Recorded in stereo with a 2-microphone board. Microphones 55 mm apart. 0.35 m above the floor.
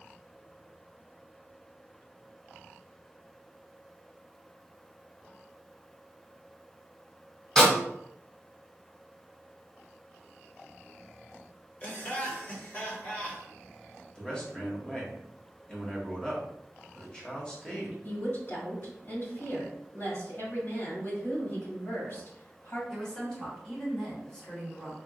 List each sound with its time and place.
7.6 s a snare drum: 10° left (ahead or behind), 1.5 m
11.8 s laughter: 35° left (ahead or behind), 1.1 m
14.2 s a man speaking: 20° left (ahead or behind), 1.1 m
18.0 s a woman speaking: 50° left (ahead or behind), 1.6 m
22.9 s a woman speaking: 15° left (ahead or behind), 1.4 m